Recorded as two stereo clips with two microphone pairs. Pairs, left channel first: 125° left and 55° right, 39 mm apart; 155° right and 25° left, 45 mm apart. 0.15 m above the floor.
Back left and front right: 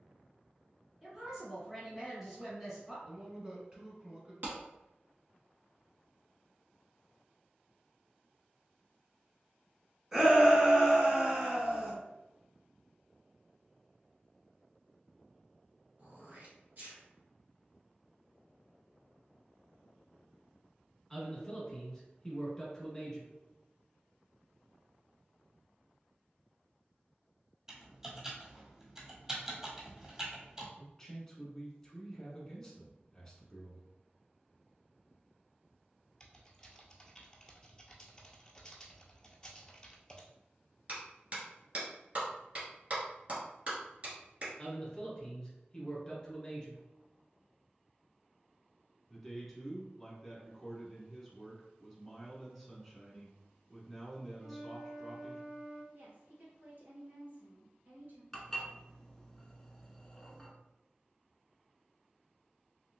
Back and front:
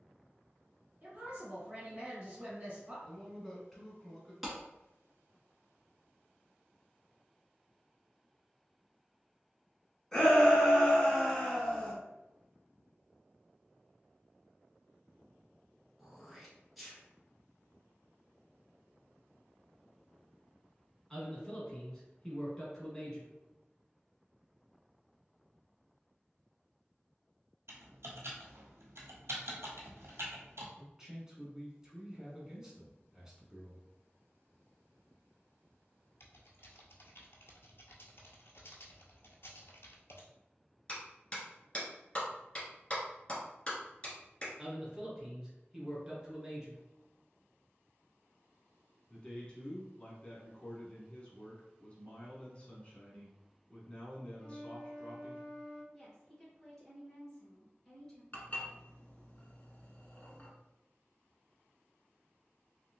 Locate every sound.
1.0 s a woman speaking: 20° left, 1.8 m
3.1 s a man speaking: 70° right, 1.1 m
4.4 s a clap: 60° right, 1.6 m
10.1 s a shout: 105° right, 1.2 m
16.0 s throat clearing: 60° right, 1.2 m
21.1 s a man speaking: 155° left, 1.2 m
27.7 s typing on a keyboard: 15° left, 1.1 m
30.8 s a man speaking: 70° left, 1.1 m
36.2 s typing on a keyboard: 165° right, 0.7 m
40.9 s a clap: 95° right, 1.8 m
44.6 s a man speaking: 70° left, 1.6 m
49.1 s a man speaking: 140° right, 1.1 m
54.4 s a flute: 70° right, 1.7 m
55.9 s a woman speaking: 70° right, 1.9 m
58.3 s dishes clattering: 160° right, 1.1 m